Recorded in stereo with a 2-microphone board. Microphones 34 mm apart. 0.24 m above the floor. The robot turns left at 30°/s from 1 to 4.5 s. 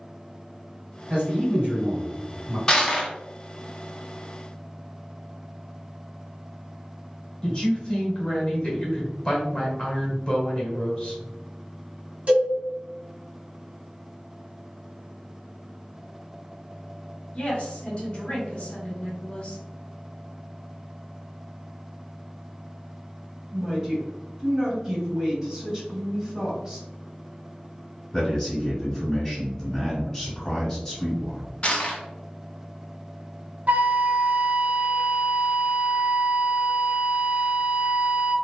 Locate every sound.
1.1 s a man speaking: 100° right, 2.0 m; by 2.6 s 145° right, 2.0 m
2.7 s crushing: 25° left (ahead or behind), 0.7 m; by 3.1 s 20° left (ahead or behind), 0.7 m
7.4 s a man speaking: 30° left (ahead or behind), 1.6 m
12.3 s a cowbell: 40° right (ahead or behind), 1.8 m
17.3 s a woman speaking: 35° left (ahead or behind), 1.2 m
23.5 s a woman speaking: 15° right (ahead or behind), 1.7 m
28.1 s a man speaking: 15° left (ahead or behind), 1.4 m
31.6 s crushing: 40° left (ahead or behind), 0.7 m
33.7 s a flute: 55° right (ahead or behind), 0.5 m